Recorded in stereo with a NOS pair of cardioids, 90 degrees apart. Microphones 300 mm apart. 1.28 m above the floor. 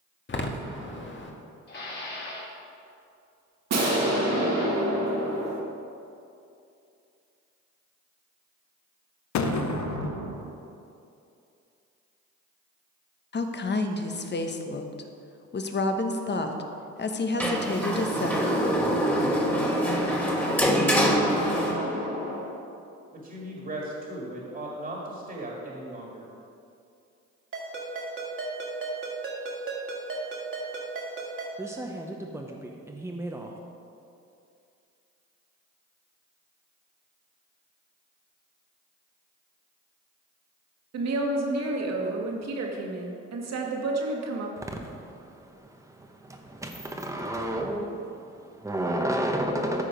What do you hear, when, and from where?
0.3 s a door slam: 40° left, 1.5 m
1.7 s dishes clattering: 35° left, 2.5 m
3.7 s an explosion: 60° right, 1.6 m
9.3 s an explosion: 70° left, 0.7 m
13.3 s a woman speaking: 35° left, 1.0 m
17.4 s a sliding door: 5° left, 2 m
23.1 s a woman speaking: 30° right, 2 m
27.5 s a ringtone: 45° right, 2 m
31.6 s a woman speaking: 10° right, 0.9 m
40.9 s a woman speaking: 60° right, 1.9 m
44.6 s a door slam: 10° right, 1.0 m